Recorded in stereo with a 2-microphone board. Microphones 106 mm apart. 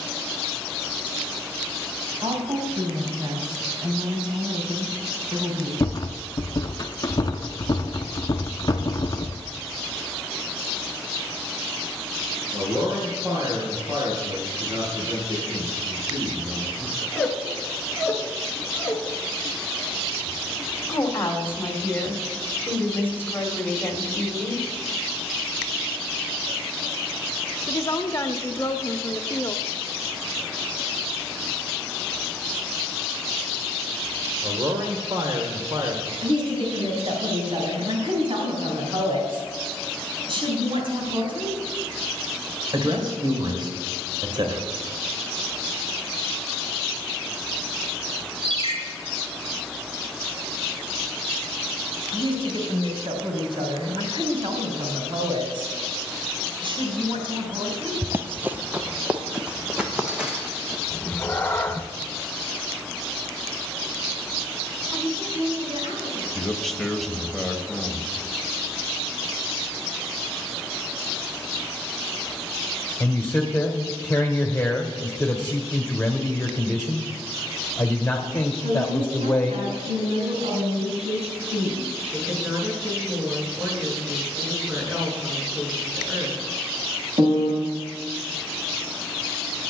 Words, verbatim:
All holes being pressed, and when it's all over, it will be a roaring fire in the fireplace did not prevent the ink from shooting on the printer. Oh, Alice, my dear, will you bring Gregory again to me? With his own guns, we drove him from the field. A roaring fire in the fireplace. These two get mixed up with each other, and I couldn't tell them from the poets. Should you want to have poetry? Address, numerous, et cetera. These two get mixed up with each other, and I couldn't tell them from the poets. Should you want to have poetry? She's upstairs in the back room. And you sit there, tearing your hair, instead of seeking to remedy your condition? I did not think that was the way. They could not articulate or irritate anywhere else on the face of the earth.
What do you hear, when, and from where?
2.2 s a woman speaking: 40° right (ahead or behind), 2.5 m
5.8 s a rattle: 35° left (ahead or behind), 0.7 m
12.5 s a man speaking: 35° right (ahead or behind), 5.5 m
17.0 s a squeak: 10° left (ahead or behind), 1.6 m
20.9 s a woman speaking: 20° left (ahead or behind), 2 m
27.7 s a woman speaking: 30° left (ahead or behind), 0.9 m
34.4 s a man speaking: 40° right (ahead or behind), 1.3 m
36.2 s a woman speaking: 50° right (ahead or behind), 4 m
42.7 s a woman speaking: 45° right (ahead or behind), 2 m
48.4 s a ringtone: 55° right (ahead or behind), 3.5 m
52.1 s a woman speaking: 55° right (ahead or behind), 2.5 m
58.0 s running footsteps: 25° right (ahead or behind), 0.5 m; by 60.8 s 5° right (ahead or behind), 2 m
60.9 s a cat meowing: 15° left (ahead or behind), 0.6 m
64.9 s a woman speaking: 30° right (ahead or behind), 4 m
66.3 s a man speaking: 5° left (ahead or behind), 1.5 m
73.0 s a man speaking: 20° left (ahead or behind), 1.3 m
78.6 s a woman speaking: 75° right (ahead or behind), 5 m
82.1 s a woman speaking: 10° right (ahead or behind), 4.5 m
87.2 s a piano: 60° right (ahead or behind), 2.5 m